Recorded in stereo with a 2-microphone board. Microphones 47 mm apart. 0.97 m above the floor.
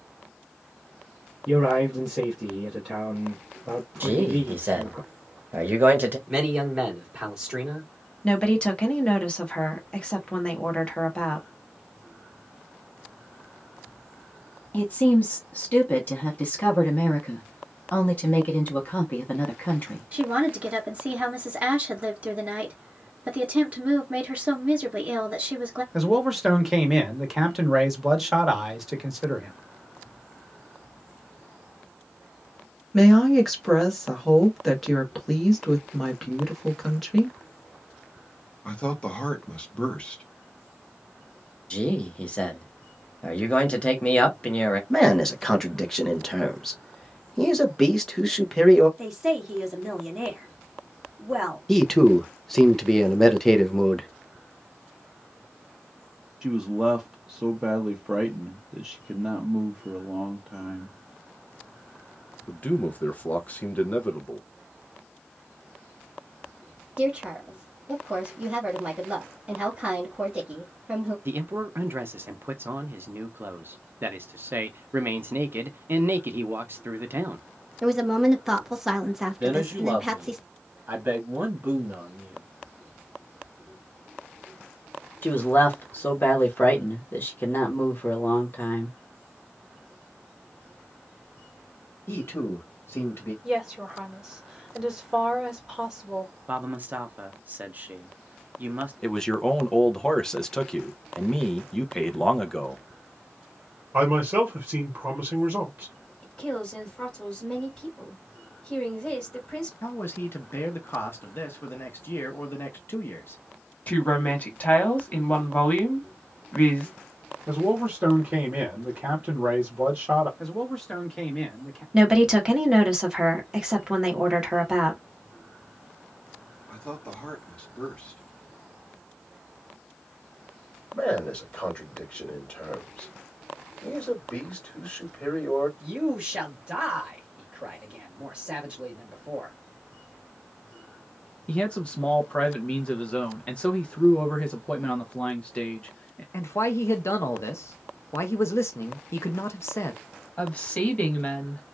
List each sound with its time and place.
1.5 s a man speaking: 5° right (ahead or behind), 1.1 m
4.0 s a man speaking: 45° right (ahead or behind), 1.0 m
6.3 s a man speaking: 10° right (ahead or behind), 1.6 m
8.2 s a woman speaking: 25° left (ahead or behind), 1.0 m
14.7 s a woman speaking: 35° left (ahead or behind), 0.9 m
20.1 s a woman speaking: 35° right (ahead or behind), 0.9 m
25.9 s a man speaking: 5° right (ahead or behind), 0.9 m
32.9 s a woman speaking: 5° left (ahead or behind), 1.0 m
38.6 s a man speaking: 25° left (ahead or behind), 1.0 m
41.7 s a man speaking: 30° left (ahead or behind), 1.0 m
44.9 s a man speaking: 10° left (ahead or behind), 0.8 m
49.0 s a woman speaking: 5° right (ahead or behind), 1.6 m
51.7 s a man speaking: 10° left (ahead or behind), 0.5 m
56.4 s a man speaking: 20° right (ahead or behind), 0.5 m
62.5 s a man speaking: 35° left (ahead or behind), 0.5 m
67.0 s a woman speaking: 25° right (ahead or behind), 1.6 m
71.2 s a man speaking: 55° right (ahead or behind), 0.6 m
77.8 s a woman speaking: 5° right (ahead or behind), 0.8 m
79.4 s a man speaking: 40° right (ahead or behind), 1.3 m
85.2 s a man speaking: 45° left (ahead or behind), 1.0 m
92.1 s a man speaking: 55° left (ahead or behind), 1.1 m
93.4 s a woman speaking: 10° right (ahead or behind), 1.8 m
96.5 s a man speaking: 40° right (ahead or behind), 0.7 m
99.0 s a man speaking: 15° left (ahead or behind), 0.5 m
103.9 s a man speaking: 30° right (ahead or behind), 1.2 m
106.2 s a woman speaking: 15° left (ahead or behind), 2 m
109.8 s a man speaking: 50° left (ahead or behind), 0.8 m
113.9 s a woman speaking: 30° left (ahead or behind), 1.1 m
117.5 s a man speaking: 25° right (ahead or behind), 1.2 m
120.4 s a man speaking: 10° left (ahead or behind), 1.4 m
121.9 s a woman speaking: 10° right (ahead or behind), 1.2 m
126.7 s a man speaking: 30° left (ahead or behind), 1.8 m
130.9 s a man speaking: 15° left (ahead or behind), 1.9 m
135.8 s a man speaking: 20° right (ahead or behind), 1.5 m
141.5 s a man speaking: 25° left (ahead or behind), 0.5 m
146.3 s a man speaking: 70° left (ahead or behind), 0.6 m
150.4 s a woman speaking: 25° left (ahead or behind), 1.0 m